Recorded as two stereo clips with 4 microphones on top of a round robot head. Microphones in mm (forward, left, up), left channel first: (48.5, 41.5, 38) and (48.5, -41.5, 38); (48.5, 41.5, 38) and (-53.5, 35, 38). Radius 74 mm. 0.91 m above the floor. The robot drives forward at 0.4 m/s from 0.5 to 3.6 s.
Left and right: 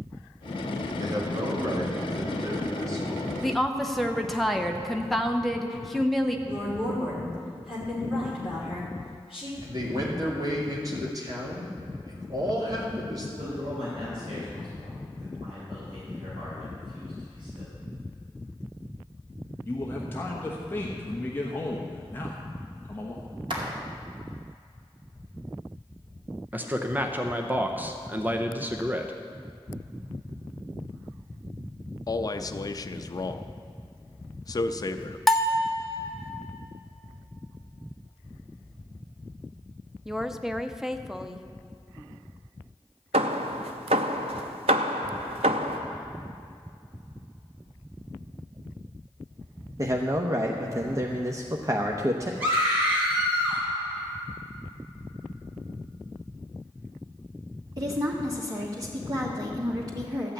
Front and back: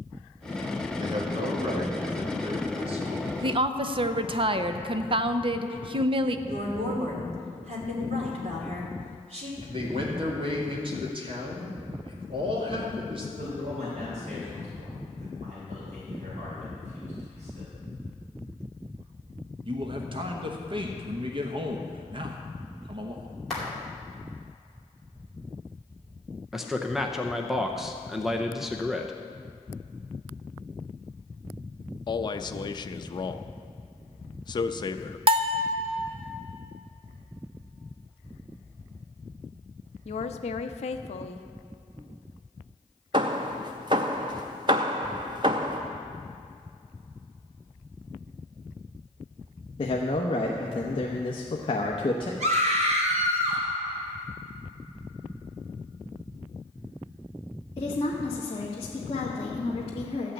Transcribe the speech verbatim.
The officer retired, confounded, humiliated. Your lord had been right about her. She... They went their way into the town, and all happened as the little went downstairs. I located her heart and refused to be still. You will have time to faint when we get home. Now, come along. I struck a match on my box and lighted a cigarette. All isolation is wrong. So say there. Yours very faithfully. They have no right within their municipal power to attempt. It is not necessary to speak loudly in order to be heard.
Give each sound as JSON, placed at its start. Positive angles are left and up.
{"t": 1.0, "sound": "a man speaking", "azimuth_deg": -135, "distance_m": 1.9}
{"t": 3.4, "sound": "a woman speaking", "azimuth_deg": 175, "distance_m": 0.6}
{"t": 6.5, "sound": "a woman speaking", "azimuth_deg": -175, "distance_m": 3.0}
{"t": 9.6, "sound": "a man speaking", "azimuth_deg": -140, "distance_m": 2.0}
{"t": 13.4, "sound": "a man speaking", "azimuth_deg": -150, "distance_m": 4.0}
{"t": 19.6, "sound": "a man speaking", "azimuth_deg": 155, "distance_m": 1.0}
{"t": 23.5, "sound": "a clap", "azimuth_deg": -85, "distance_m": 2.5}
{"t": 26.5, "sound": "a man speaking", "azimuth_deg": -95, "distance_m": 0.7}
{"t": 32.1, "sound": "a man speaking", "azimuth_deg": 45, "distance_m": 0.6}
{"t": 35.3, "sound": "a bell", "azimuth_deg": 175, "distance_m": 0.7}
{"t": 40.0, "sound": "a woman speaking", "azimuth_deg": -5, "distance_m": 0.8}
{"t": 43.1, "sound": "hammering", "azimuth_deg": -120, "distance_m": 0.5}
{"t": 49.8, "sound": "a man speaking", "azimuth_deg": -40, "distance_m": 0.8}
{"t": 52.4, "sound": "a scream", "azimuth_deg": -165, "distance_m": 3.0}
{"t": 57.8, "sound": "a woman speaking", "azimuth_deg": -55, "distance_m": 1.6}